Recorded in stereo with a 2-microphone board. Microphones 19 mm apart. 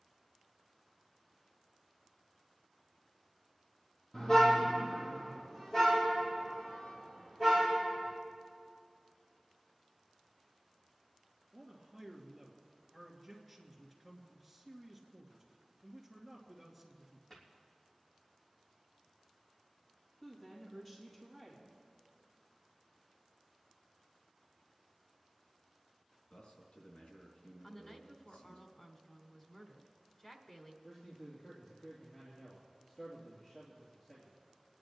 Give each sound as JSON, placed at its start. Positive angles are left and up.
{"t": 4.1, "sound": "a car horn", "side_deg": 40, "distance_m": 2.5}
{"t": 11.5, "sound": "a man speaking", "side_deg": 5, "distance_m": 2.5}
{"t": 17.3, "sound": "a cupboard door", "side_deg": 30, "distance_m": 3.5}
{"t": 20.2, "sound": "a woman speaking", "side_deg": 15, "distance_m": 5.0}
{"t": 26.3, "sound": "a man speaking", "side_deg": 75, "distance_m": 4.0}
{"t": 27.6, "sound": "a woman speaking", "side_deg": 20, "distance_m": 1.2}
{"t": 30.8, "sound": "a man speaking", "side_deg": 35, "distance_m": 3.5}